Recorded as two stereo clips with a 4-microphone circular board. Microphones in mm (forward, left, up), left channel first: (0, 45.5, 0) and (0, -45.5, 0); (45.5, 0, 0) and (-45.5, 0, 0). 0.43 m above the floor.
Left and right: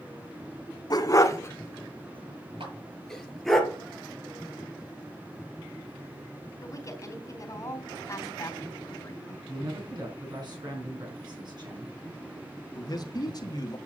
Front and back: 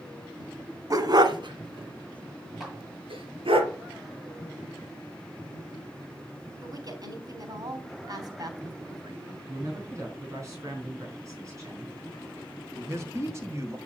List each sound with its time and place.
0.9 s a dog barking: 135° left, 1.2 m; by 3.6 s straight behind, 3 m
2.6 s a clap: 90° right, 6.5 m
6.6 s a woman speaking: 140° left, 3.5 m
9.5 s a man speaking: 125° right, 4.5 m
12.7 s a man speaking: 125° left, 2.5 m